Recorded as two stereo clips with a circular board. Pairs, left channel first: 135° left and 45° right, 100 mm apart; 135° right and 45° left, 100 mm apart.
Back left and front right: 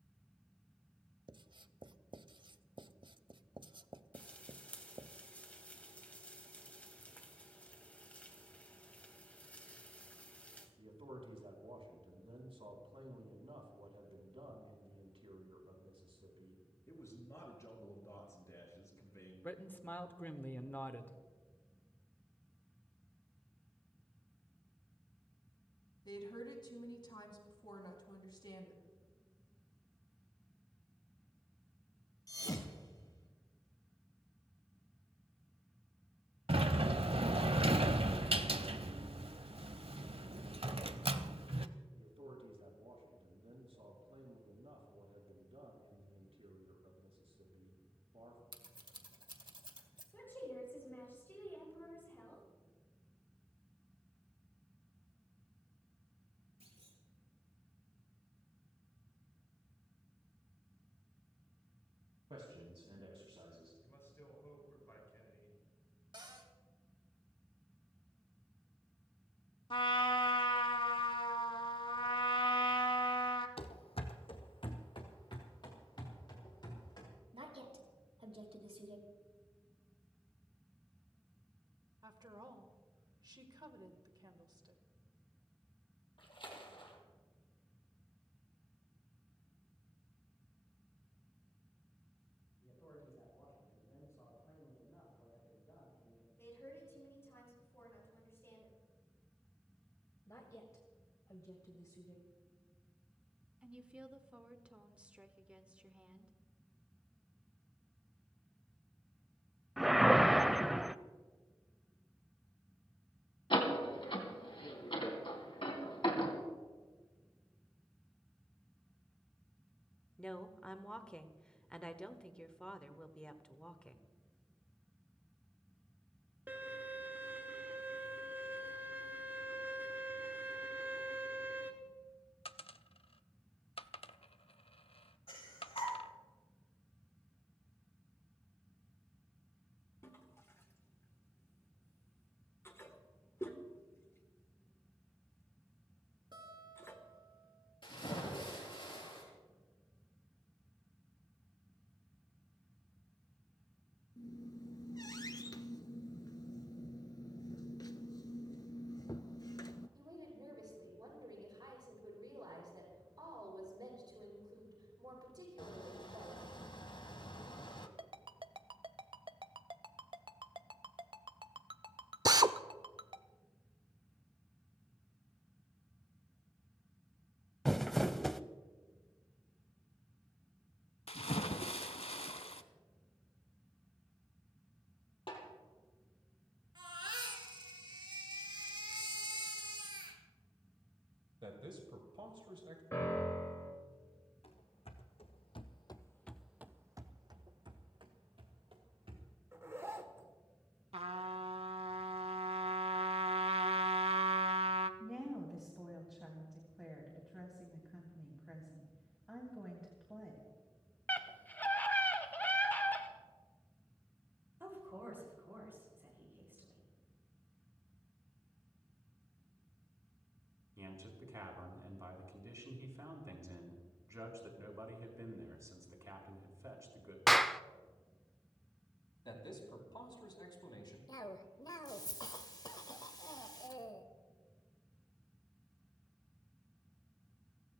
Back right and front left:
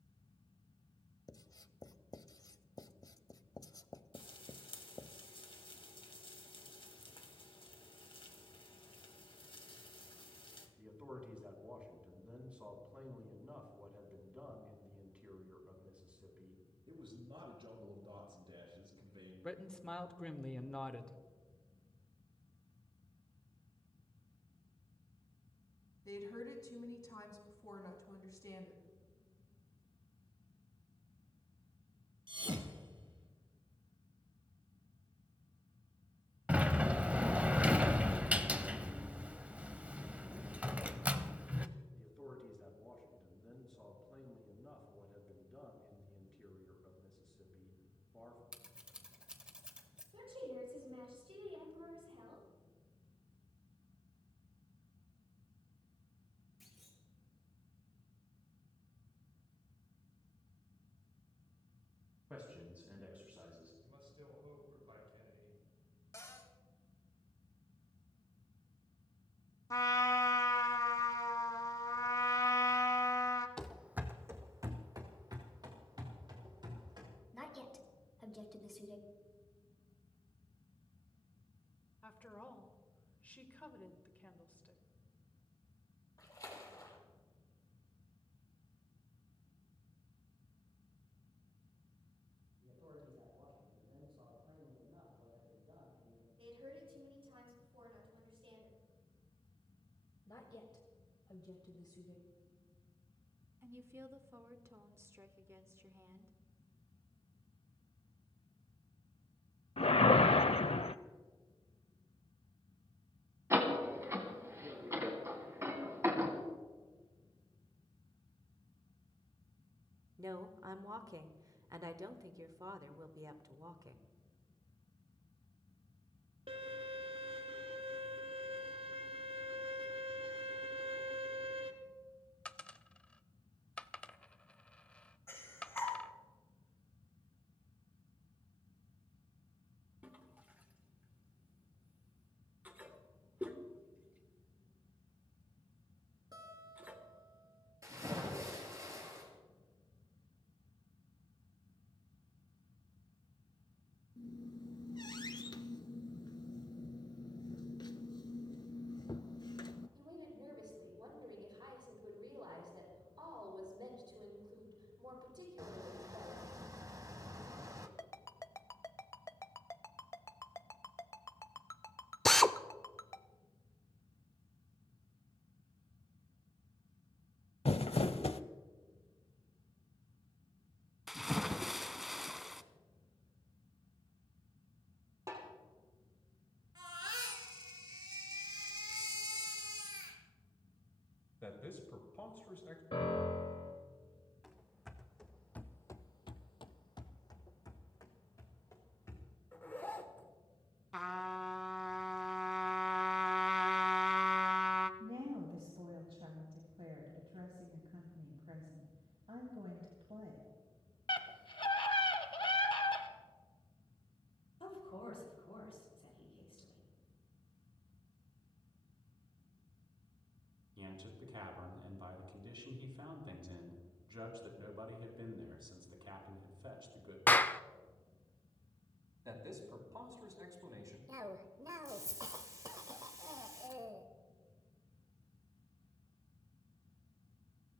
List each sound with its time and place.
1.3 s writing: 85° right, 0.6 m
4.1 s frying: 150° right, 2 m
10.8 s a man speaking: 30° right, 4.5 m
16.9 s a man speaking: 75° left, 5.5 m
19.4 s a man speaking: 160° left, 1.2 m
26.1 s a woman speaking: 175° left, 4 m
32.3 s a thud: 80° left, 1.8 m
36.5 s a sliding door: 30° right, 0.9 m
41.9 s a man speaking: 50° right, 6 m
48.5 s scissors: 35° right, 2 m
50.1 s a woman speaking: 65° left, 10 m
56.6 s a clunk: 45° right, 5.5 m
62.3 s a man speaking: 30° right, 3 m
63.8 s a man speaking: 70° left, 8 m
66.1 s a cupboard door: 80° right, 2.5 m
69.7 s a trumpet: 170° left, 1.2 m
73.6 s running footsteps: 140° left, 0.9 m; by 77.1 s 90° left, 6 m
77.3 s a woman speaking: 45° right, 4.5 m
82.0 s a woman speaking: 65° right, 1.9 m
86.2 s a splash: 170° left, 2.5 m
92.6 s a man speaking: 75° left, 8.5 m
96.4 s a woman speaking: 70° left, 9 m
100.3 s a woman speaking: 175° right, 2.0 m
103.6 s a woman speaking: 20° left, 1.2 m
109.8 s a whoosh: 135° right, 0.5 m
113.5 s a door slam: 105° left, 3 m
120.2 s a woman speaking: 60° left, 1.2 m
126.5 s a violin: 25° left, 1.4 m
132.4 s a dropped coin: 145° left, 0.5 m
135.3 s breathing: 160° left, 7 m
140.0 s a toilet flushing: 105° left, 1.5 m
146.3 s a guitar: 5° right, 3 m
147.8 s a splash: 100° left, 6 m
154.2 s a squeak: 175° right, 0.8 m
159.9 s a woman speaking: straight ahead, 9 m
165.6 s a squeak: 100° left, 1.3 m
168.0 s a ringtone: 75° right, 0.6 m
172.2 s a drill: 50° right, 0.5 m
177.7 s crumpling: 140° right, 0.6 m
181.1 s a splash: 135° left, 0.8 m
185.3 s a snare drum: 100° left, 4.5 m
186.8 s a baby crying: straight ahead, 2.5 m
191.4 s a man speaking: 70° right, 2.0 m
192.9 s a piano: 160° right, 5.5 m
194.4 s running footsteps: 130° left, 1.7 m; by 199.3 s 75° right, 3 m
199.5 s a zipper: 85° right, 1.5 m
200.9 s a trumpet: 40° right, 0.8 m
205.0 s a woman speaking: 40° left, 3 m
211.1 s a scream: 155° right, 2 m
214.6 s a woman speaking: 115° right, 10 m
220.8 s a man speaking: 15° left, 4.5 m
227.3 s a clap: 145° right, 0.6 m
229.2 s a man speaking: 95° left, 4 m
231.1 s a cough: 95° left, 1.4 m